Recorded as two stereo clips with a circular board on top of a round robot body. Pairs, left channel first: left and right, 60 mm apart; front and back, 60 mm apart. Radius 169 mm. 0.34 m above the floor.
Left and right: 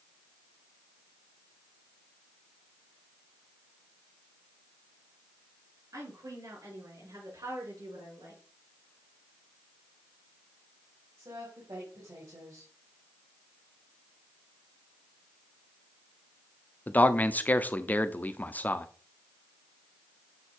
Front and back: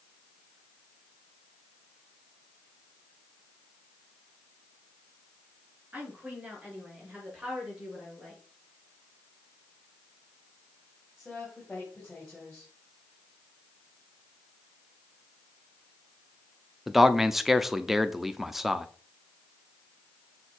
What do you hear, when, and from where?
5.9 s a woman speaking: 110° right, 6 m; by 8.4 s 95° right, 5.5 m
11.2 s a woman speaking: 80° right, 3 m
16.9 s a man speaking: 100° left, 0.9 m